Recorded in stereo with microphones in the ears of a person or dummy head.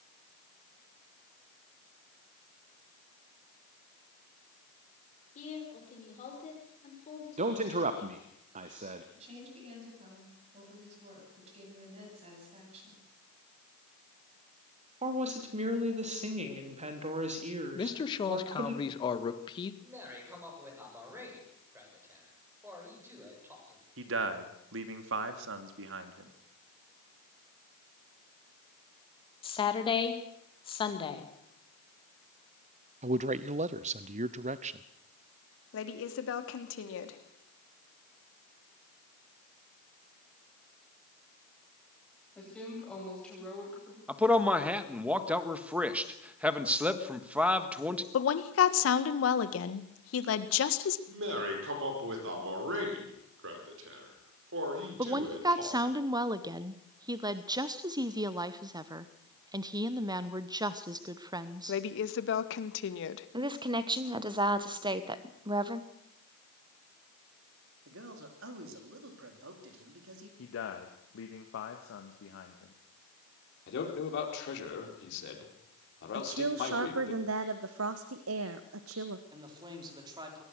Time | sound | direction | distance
5.3 | a woman speaking | 40° left (ahead or behind) | 5 m
7.4 | a man speaking | 35° right (ahead or behind) | 1.2 m
9.2 | a woman speaking | 40° right (ahead or behind) | 9 m
15.0 | a woman speaking | 30° right (ahead or behind) | 3 m
17.8 | a man speaking | 25° left (ahead or behind) | 1.6 m
19.8 | a man speaking | 15° right (ahead or behind) | 8 m
24.0 | a man speaking | 80° right | 2 m
29.4 | a woman speaking | 30° left (ahead or behind) | 2 m
33.0 | a man speaking | 30° right (ahead or behind) | 0.5 m
35.7 | a woman speaking | 85° left | 2.5 m
42.4 | a woman speaking | 10° left (ahead or behind) | 9 m
44.1 | a man speaking | 10° right (ahead or behind) | 1.5 m
48.1 | a woman speaking | 80° left | 1.7 m
51.1 | a man speaking | 80° right | 5 m
55.0 | a woman speaking | 15° right (ahead or behind) | 0.7 m
61.7 | a woman speaking | 70° left (ahead or behind) | 1.6 m
63.3 | a woman speaking | 20° right (ahead or behind) | 1.2 m
67.8 | a man speaking | 70° right (ahead or behind) | 3.5 m
70.4 | a man speaking | 85° left | 1.8 m
73.7 | a man speaking | 65° left (ahead or behind) | 4.5 m
76.1 | a woman speaking | 85° right | 1.1 m
79.3 | a man speaking | 25° right (ahead or behind) | 4.5 m